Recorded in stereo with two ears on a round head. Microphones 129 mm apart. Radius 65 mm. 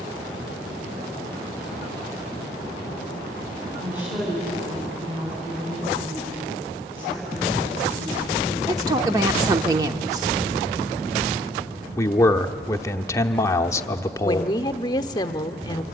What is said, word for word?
Let's talk about something else. We were within ten miles of the pole. When we had reassembled and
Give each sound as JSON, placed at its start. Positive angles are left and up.
{"t": 3.8, "sound": "a woman speaking", "side_deg": -10, "distance_m": 5.0}
{"t": 8.7, "sound": "a man speaking", "side_deg": -25, "distance_m": 1.0}
{"t": 12.0, "sound": "a man speaking", "side_deg": 20, "distance_m": 0.8}
{"t": 14.2, "sound": "a woman speaking", "side_deg": 30, "distance_m": 0.9}